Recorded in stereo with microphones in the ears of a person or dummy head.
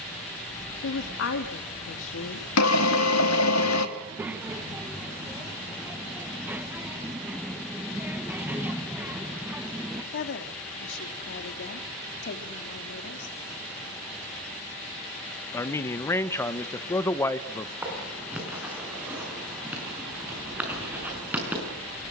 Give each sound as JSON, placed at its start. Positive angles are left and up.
{"t": 0.8, "sound": "a woman speaking", "side_deg": 70, "distance_m": 1.9}
{"t": 2.6, "sound": "a drill", "side_deg": 80, "distance_m": 2.0}
{"t": 4.0, "sound": "a child speaking", "side_deg": -5, "distance_m": 1.2}
{"t": 10.1, "sound": "a woman speaking", "side_deg": 60, "distance_m": 2.5}
{"t": 15.5, "sound": "a man speaking", "side_deg": 20, "distance_m": 1.0}
{"t": 17.8, "sound": "writing", "side_deg": -5, "distance_m": 6.0}